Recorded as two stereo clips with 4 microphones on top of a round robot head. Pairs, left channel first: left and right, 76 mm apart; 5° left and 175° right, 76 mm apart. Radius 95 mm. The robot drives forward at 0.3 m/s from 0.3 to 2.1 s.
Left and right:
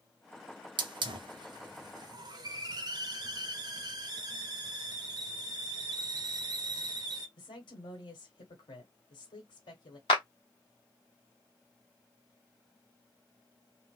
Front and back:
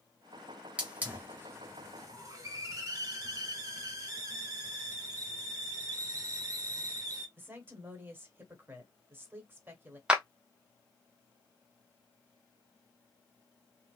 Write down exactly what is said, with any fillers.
The sanctimonious hypocrite, the sleek speculator.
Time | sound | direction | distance
0.8 | a hiss | 95° right | 0.6 m
7.4 | a woman speaking | 125° left | 1.1 m
10.1 | a clap | 110° left | 0.6 m